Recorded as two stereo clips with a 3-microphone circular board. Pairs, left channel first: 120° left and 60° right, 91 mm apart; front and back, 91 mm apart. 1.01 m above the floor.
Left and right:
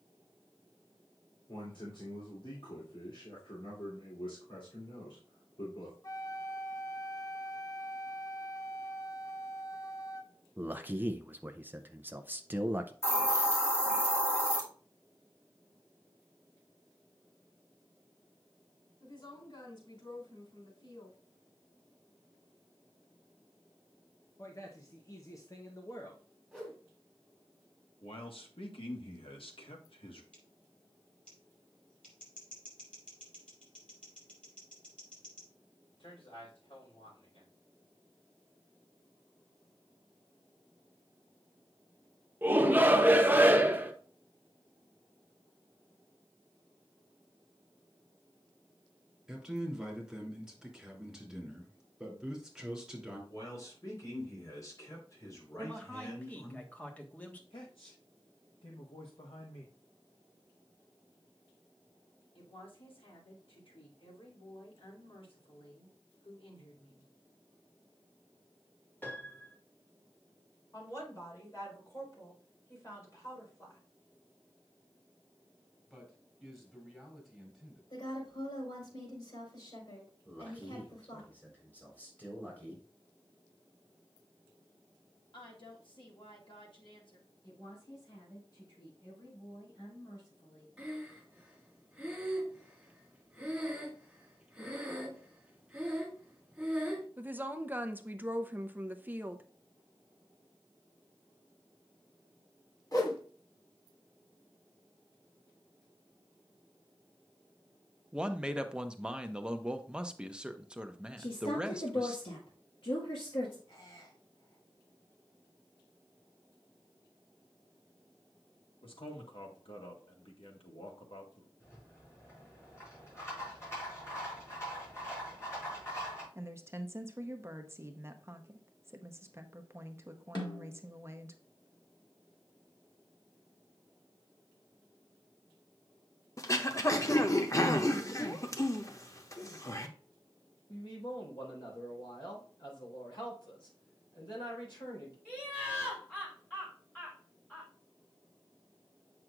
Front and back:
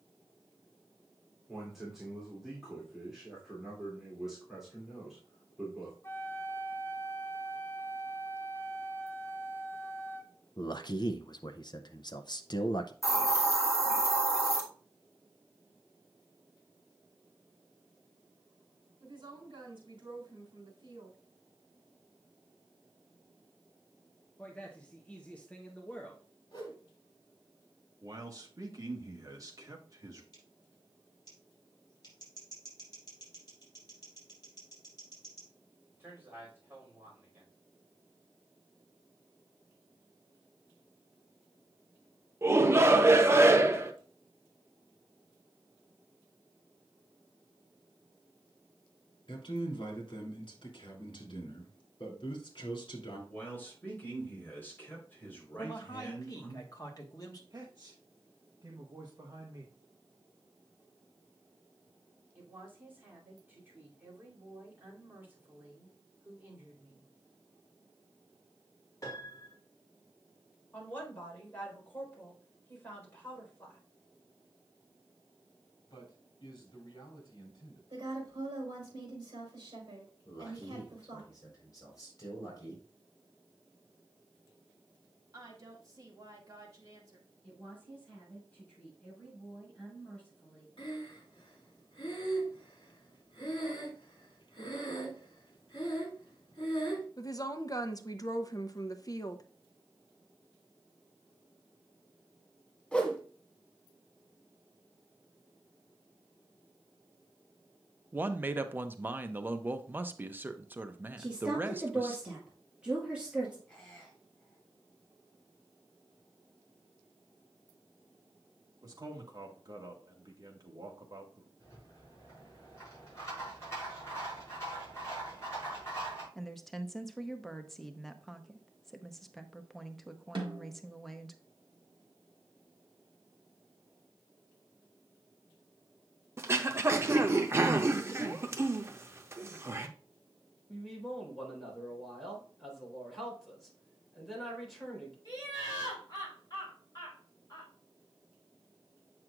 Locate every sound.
1.5 s a man speaking: 95° left, 3 m
6.0 s a flute: 65° left, 0.6 m
10.6 s a man speaking: 5° left, 0.5 m
13.0 s a hiss: 55° left, 1.6 m
19.0 s a woman speaking: 150° left, 3 m
24.4 s a man speaking: 70° left, 0.9 m
26.5 s a whoosh: 35° left, 3.5 m
28.0 s a man speaking: 130° left, 1.4 m
30.3 s scissors: 45° left, 5 m
35.9 s a man speaking: 115° left, 4.5 m
42.4 s a shout: 125° right, 0.9 m
49.3 s a man speaking: 25° left, 3 m
53.3 s a man speaking: 70° left, 4 m
55.6 s a man speaking: 45° left, 1.5 m
57.5 s a man speaking: 130° left, 1.1 m
62.4 s a woman speaking: 110° left, 3 m
69.0 s a piano: 50° left, 3 m
70.7 s a woman speaking: 65° left, 4 m
75.9 s a man speaking: 30° left, 3 m
77.9 s a woman speaking: 140° left, 4 m
80.2 s a man speaking: 50° left, 4 m
85.3 s a woman speaking: 135° left, 1.8 m
87.4 s a woman speaking: 75° left, 4.5 m
90.8 s breathing: 20° left, 2.5 m
97.2 s a woman speaking: straight ahead, 0.7 m
102.9 s a whoosh: 75° left, 1.7 m
108.1 s a man speaking: 130° right, 0.6 m
111.2 s a woman speaking: 100° left, 1.6 m
113.7 s a squeak: 80° left, 4.5 m
118.8 s a man speaking: 135° left, 1.5 m
121.6 s a rattle: 60° left, 5 m
126.3 s a woman speaking: 85° right, 0.8 m
130.3 s a snare drum: 150° left, 1.8 m
136.4 s throat clearing: 140° left, 0.7 m
140.7 s a man speaking: 90° left, 4 m
145.2 s laughter: 50° left, 5.5 m